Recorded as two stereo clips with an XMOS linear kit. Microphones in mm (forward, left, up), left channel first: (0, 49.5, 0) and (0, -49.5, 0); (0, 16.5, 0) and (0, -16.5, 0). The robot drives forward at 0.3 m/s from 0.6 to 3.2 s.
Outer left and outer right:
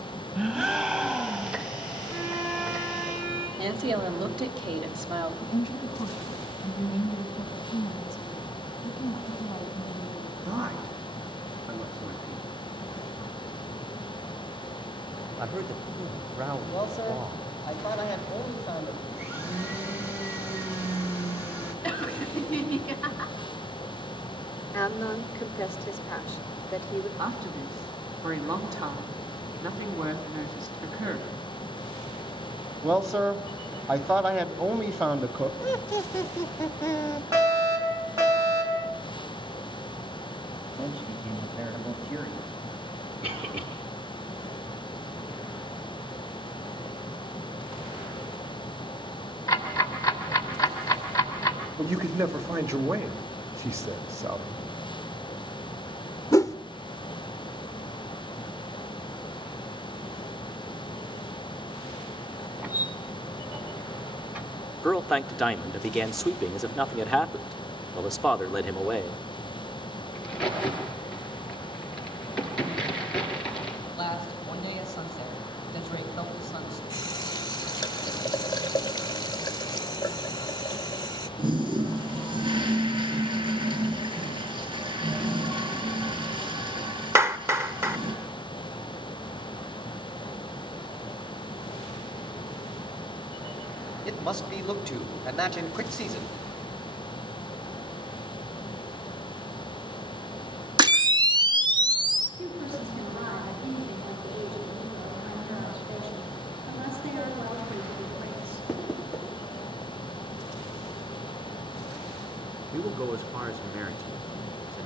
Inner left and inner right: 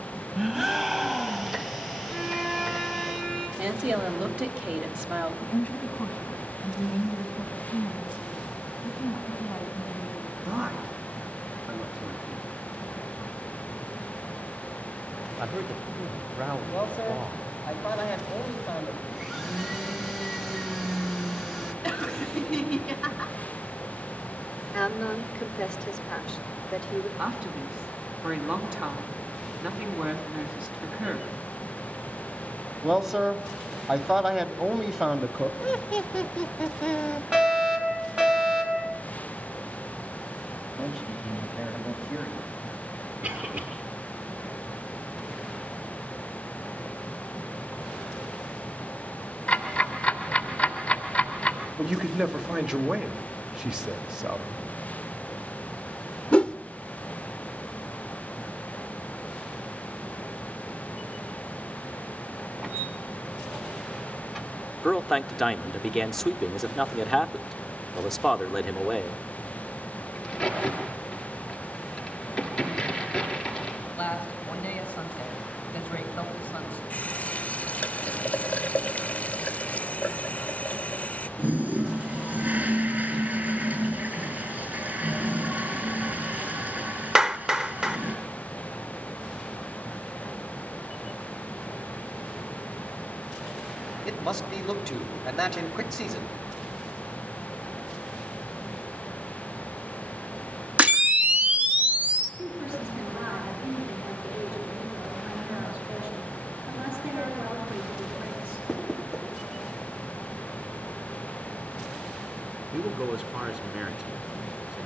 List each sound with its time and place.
0.3 s a gasp: 10° right (ahead or behind), 1.4 m; by 1.7 s 15° right (ahead or behind), 1.1 m
2.1 s a violin: 20° right (ahead or behind), 4.5 m
3.6 s a woman speaking: 55° right (ahead or behind), 2.5 m
5.4 s a woman speaking: 50° left (ahead or behind), 5 m
10.4 s a man speaking: 45° right (ahead or behind), 5 m
15.4 s a man speaking: 30° right (ahead or behind), 0.9 m
16.7 s a man speaking: 35° left (ahead or behind), 3.5 m
19.1 s a blender: 20° right (ahead or behind), 4 m
21.8 s laughter: 15° left (ahead or behind), 4 m
24.7 s a woman speaking: 25° left (ahead or behind), 1.4 m
27.2 s a woman speaking: 45° right (ahead or behind), 3.5 m
32.8 s a man speaking: 25° right (ahead or behind), 1.1 m
35.6 s laughter: 25° left (ahead or behind), 1.1 m
37.3 s a fire alarm: 35° right (ahead or behind), 6.5 m
40.8 s a man speaking: 10° right (ahead or behind), 2.5 m
43.2 s a cough: 80° right, 6.5 m
49.5 s ticking: 30° left (ahead or behind), 3 m
51.8 s a man speaking: 30° right (ahead or behind), 1.5 m
56.3 s a whoosh: 35° left (ahead or behind), 0.8 m
62.6 s a squeak: 15° right (ahead or behind), 1.4 m
64.8 s a man speaking: 5° left (ahead or behind), 0.8 m
70.2 s a crack: 5° left (ahead or behind), 7.5 m
73.9 s a man speaking: 45° left (ahead or behind), 4.5 m
76.9 s a running tap: 45° left (ahead or behind), 1.4 m
81.4 s a toilet flushing: 65° right (ahead or behind), 6 m
87.2 s a clap: 25° right (ahead or behind), 0.8 m
94.0 s a man speaking: 10° left (ahead or behind), 3 m
100.8 s a camera shutter: 50° right (ahead or behind), 1.1 m
102.4 s a woman speaking: 75° right (ahead or behind), 7.5 m
108.7 s knocking: 5° right (ahead or behind), 9 m
112.7 s a man speaking: 30° right (ahead or behind), 1.7 m